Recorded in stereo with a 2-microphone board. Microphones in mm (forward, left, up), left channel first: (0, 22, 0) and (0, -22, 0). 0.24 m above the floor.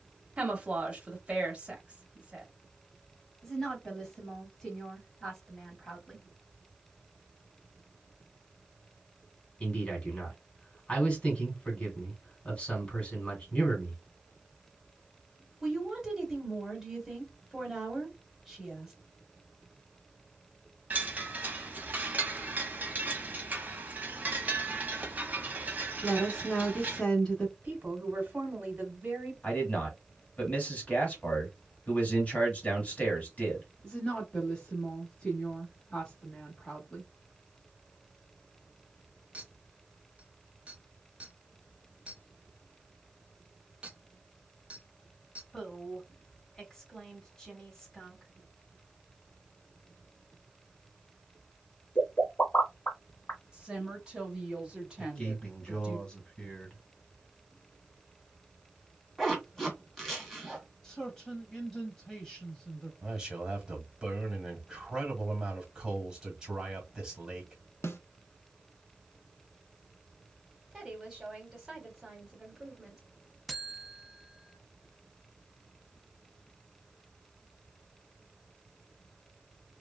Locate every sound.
0.4 s a woman speaking: 25° right (ahead or behind), 1.0 m
3.4 s a woman speaking: 5° left (ahead or behind), 1.7 m
9.6 s a man speaking: 25° left (ahead or behind), 2.0 m
15.6 s a woman speaking: 10° right (ahead or behind), 1.3 m
20.9 s a chime: 40° right (ahead or behind), 0.8 m
26.0 s a woman speaking: 15° left (ahead or behind), 1.2 m
27.6 s a woman speaking: 45° right (ahead or behind), 1.5 m
29.4 s a man speaking: 35° left (ahead or behind), 1.5 m
33.8 s a woman speaking: 15° left (ahead or behind), 1.3 m
39.3 s a clink: 30° right (ahead or behind), 0.9 m
45.5 s a woman speaking: 10° left (ahead or behind), 1.4 m
52.0 s a pop: 50° left (ahead or behind), 1.2 m
53.5 s a woman speaking: 20° right (ahead or behind), 1.5 m
55.0 s a man speaking: 20° left (ahead or behind), 2.0 m
59.2 s a zipper: 5° left (ahead or behind), 1.2 m
60.8 s a man speaking: 15° left (ahead or behind), 1.3 m
63.0 s a man speaking: 15° right (ahead or behind), 1.7 m
67.8 s a snare drum: 80° left, 0.6 m
70.7 s a woman speaking: 5° right (ahead or behind), 1.1 m
73.5 s a buzzer: 5° right (ahead or behind), 0.5 m